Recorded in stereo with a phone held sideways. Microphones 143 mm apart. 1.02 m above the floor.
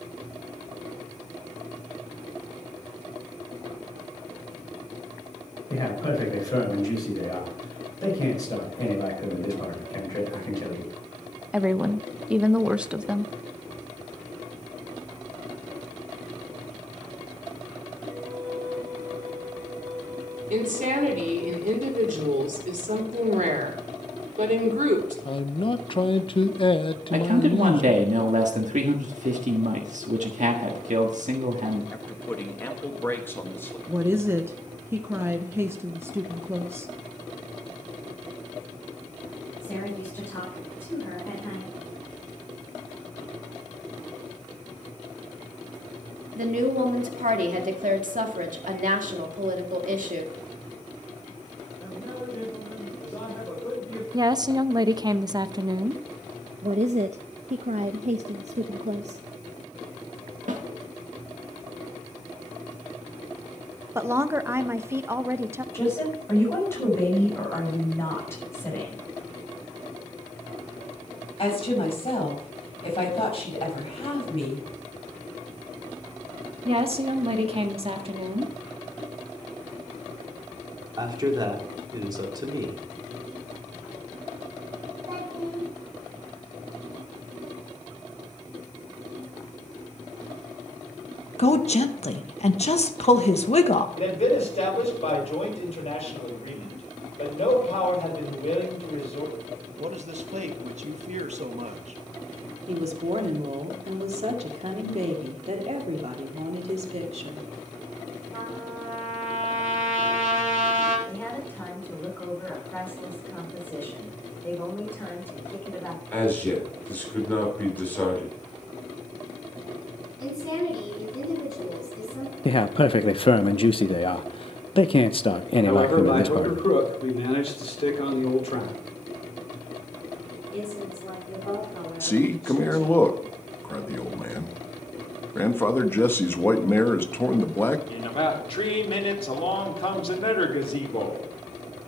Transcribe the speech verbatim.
See how perfectly firm and juicy they are. They can't stop any like them in this part of the country, I can tell you. Everyone, even the worst of them. Insanity in individuals is something rare, but in groups... I'm not trying to add to I counted one day no less than three hundred fifty mice, which a cat had killed single-handedly after putting ample brakes on the slip. What is it? He cried, hastily stooping close. Sarah used to talk to her at night. The New Woman's Party had declared suffrage a national political issue. Yes, a young lady came this afternoon. What is it? He cried, hastily stooping close. But longer I, my feet already touch. Joseph, are you going to obey me or are you not sitting? As to myself, if I thought she'd ever have me... Yes, a young lady came this afternoon. After that, it is up to me. Go gently and just pull his wig off. It had been established by joint international agreement, but no power had been willing to resort. What is this fate which you fear so much? He was born in Lowell and was such a cunning baby that everybody wanted his picture. He hadn't time to look over a priceless composition. They've only time to kick it about. As yet, this could not be decided. Insanity in individuals is something. See how perfectly firm and juicy they are. They can't stop any like them in this part. However, by hook or crook, we managed to stick on the old track. See, come here and look, cried the old man. Grandfather Jesse's white mare has torn the black. In about three minutes along comes another gazebo.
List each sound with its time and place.
5.7 s a man speaking: 30° left (ahead or behind), 5.5 m
11.5 s a woman speaking: 10° right (ahead or behind), 0.6 m
18.1 s a flute: 20° left (ahead or behind), 4.5 m
20.5 s a woman speaking: 75° right (ahead or behind), 3 m
25.2 s a man speaking: 40° left (ahead or behind), 0.6 m
27.1 s a man speaking: 65° right (ahead or behind), 1.4 m
31.9 s a man speaking: 15° left (ahead or behind), 1.7 m
33.9 s a woman speaking: 20° right (ahead or behind), 0.8 m
39.6 s a woman speaking: 15° left (ahead or behind), 5 m
46.4 s a woman speaking: 80° right, 2 m
51.8 s a man speaking: 20° left (ahead or behind), 4.5 m
54.1 s a woman speaking: 30° right (ahead or behind), 0.6 m
56.6 s a woman speaking: 60° right (ahead or behind), 0.5 m
60.5 s a snare drum: 70° right (ahead or behind), 1.8 m
64.0 s a woman speaking: 20° right (ahead or behind), 0.7 m
65.7 s a woman speaking: 20° left (ahead or behind), 6 m
71.4 s a woman speaking: 45° left (ahead or behind), 6 m
76.7 s a woman speaking: 45° right (ahead or behind), 1.5 m
81.0 s a man speaking: 30° right (ahead or behind), 2.5 m
85.1 s a child speaking: 30° right (ahead or behind), 4 m
91.4 s a woman speaking: 55° left (ahead or behind), 1.1 m
94.0 s a man speaking: 50° left (ahead or behind), 5 m
99.8 s a man speaking: 60° right (ahead or behind), 1.2 m
102.7 s a woman speaking: 55° right (ahead or behind), 1.9 m
108.3 s a trumpet: 5° right (ahead or behind), 6 m
111.1 s a woman speaking: 15° left (ahead or behind), 4 m
116.1 s a man speaking: 15° left (ahead or behind), 4.5 m
120.2 s a woman speaking: 30° left (ahead or behind), 8 m
122.5 s a man speaking: 45° left (ahead or behind), 0.6 m
125.7 s a man speaking: 50° left (ahead or behind), 2.5 m
130.5 s a woman speaking: 30° left (ahead or behind), 7 m
132.0 s a man speaking: 15° left (ahead or behind), 1.0 m
137.9 s a man speaking: 45° left (ahead or behind), 2 m